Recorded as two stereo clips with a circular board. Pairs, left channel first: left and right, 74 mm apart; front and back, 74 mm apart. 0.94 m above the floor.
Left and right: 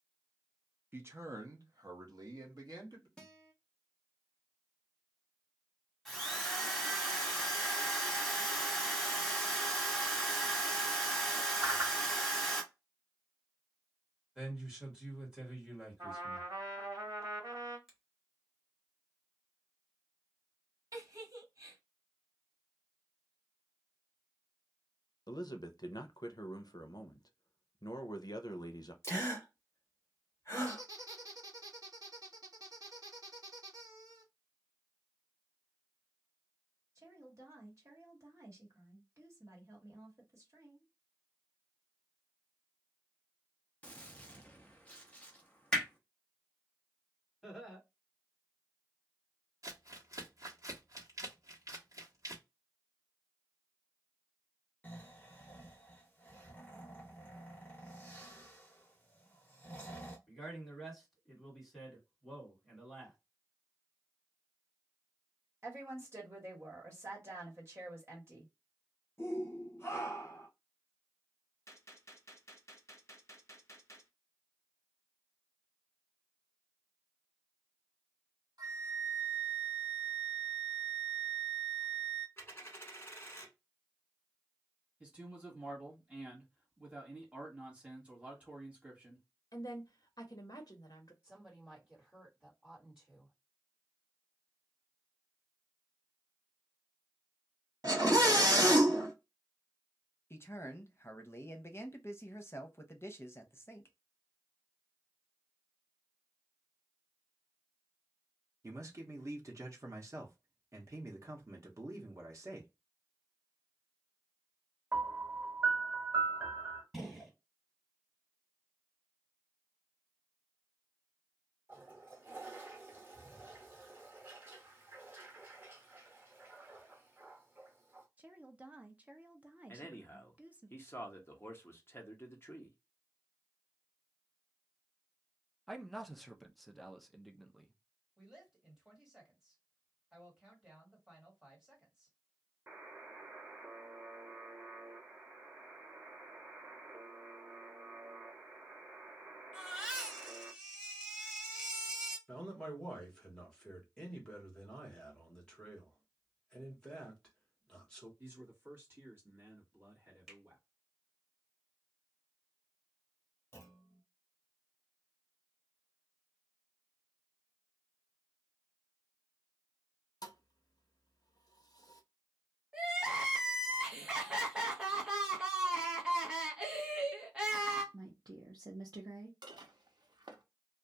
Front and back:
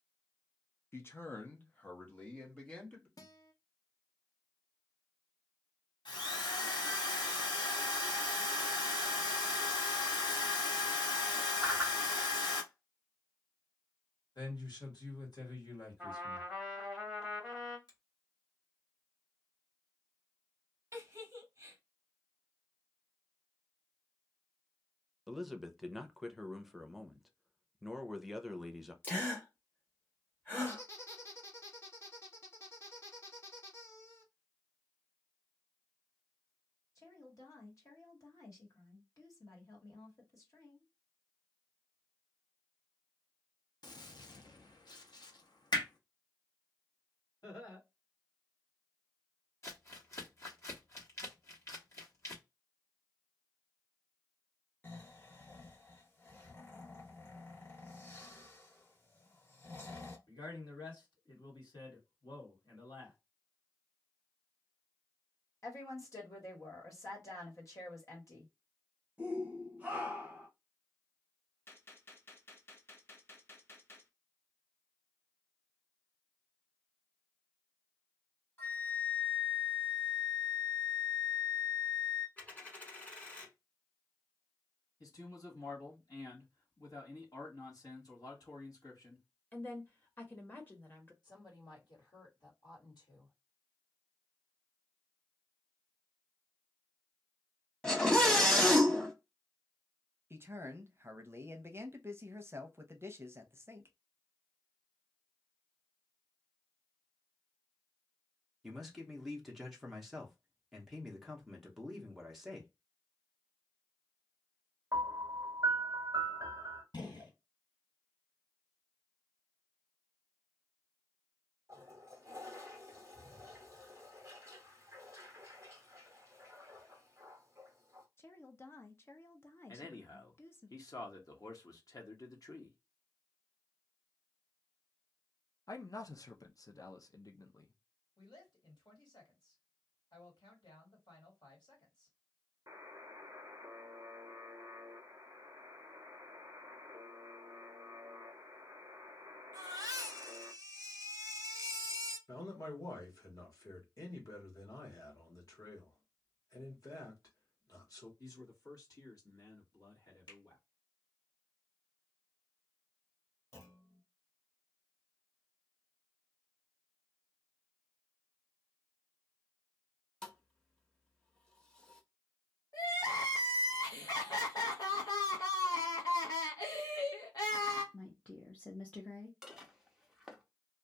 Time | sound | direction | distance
0.9 | a man speaking | 40° right | 0.6 m
3.2 | a guitar | 15° left | 0.5 m
6.0 | a drill | 5° left | 1.1 m
11.6 | a whoosh | 120° right | 0.7 m
14.3 | a man speaking | 10° right | 1.7 m
16.0 | a trumpet | 95° right | 1.0 m
17.9 | a finger snap | 5° right | 1.1 m
20.9 | a giggle | 130° right | 0.8 m
25.3 | a man speaking | 95° left | 0.5 m
29.0 | a gasp | 55° left | 1.2 m
30.7 | a squeak | 50° right | 1.0 m
37.0 | a woman speaking | 40° right | 1.3 m
43.8 | a gunshot | 20° left | 0.6 m
45.7 | hammering | 10° left | 1.0 m
47.4 | laughter | 5° left | 1.7 m
49.6 | crumpling | 50° right | 1.1 m
54.8 | snoring | 40° left | 0.7 m
60.3 | a man speaking | 5° left | 1.6 m
65.6 | a woman speaking | 40° right | 1.4 m
69.2 | a shout | 120° left | 0.7 m
71.7 | a gunshot | 50° left | 0.6 m
78.6 | a flute | 60° right | 1.2 m
82.4 | a dropped coin | 55° left | 1.0 m
85.0 | a man speaking | 20° right | 1.7 m
89.5 | a woman speaking | 65° left | 0.9 m
91.2 | a woman speaking | 5° right | 1.5 m
97.8 | a scream | 75° right | 1.3 m
100.3 | a man speaking | 135° left | 0.6 m
108.6 | a man speaking | 90° right | 0.7 m
114.9 | a piano | 145° right | 0.8 m
116.9 | a gunshot | straight ahead | 1.8 m
121.7 | a toilet flushing | 145° right | 0.7 m
128.2 | a woman speaking | 35° right | 0.6 m
129.7 | a man speaking | 35° left | 0.8 m
135.7 | a man speaking | straight ahead | 0.6 m
138.2 | a woman speaking | 5° right | 1.7 m
142.7 | a buzzer | 150° right | 0.8 m
149.5 | a baby crying | 165° right | 0.7 m
152.3 | a man speaking | 15° left | 1.2 m
158.2 | a man speaking | 30° right | 1.5 m
160.3 | a finger snap | straight ahead | 1.6 m
163.5 | a clunk | 45° left | 1.1 m
170.2 | a thud | 80° left | 0.6 m
172.7 | crying | 10° right | 0.9 m
177.9 | a woman speaking | 70° right | 0.8 m
179.4 | dishes clattering | 95° right | 0.6 m